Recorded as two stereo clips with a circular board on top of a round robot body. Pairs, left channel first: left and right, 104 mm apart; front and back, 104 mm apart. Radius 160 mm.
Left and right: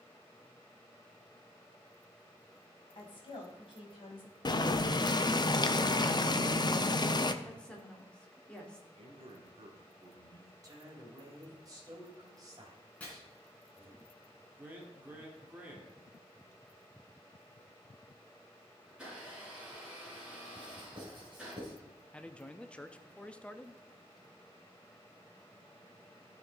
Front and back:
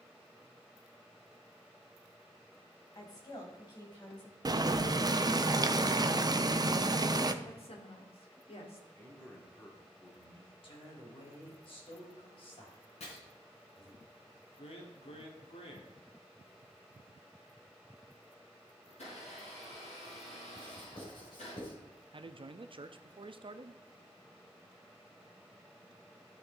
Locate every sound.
3.0 s a woman speaking: 45° left, 4 m
4.5 s boiling: 135° left, 0.8 m
7.4 s a woman speaking: 10° left, 2.5 m
8.9 s a man speaking: 70° right, 3 m
10.6 s a woman speaking: 35° right, 3.5 m
13.0 s chopping: 15° left, 3.5 m
14.6 s a man speaking: 15° right, 1.6 m
18.9 s a blender: 10° right, 5 m
20.6 s writing: 45° right, 3.5 m
22.1 s a man speaking: 165° left, 0.8 m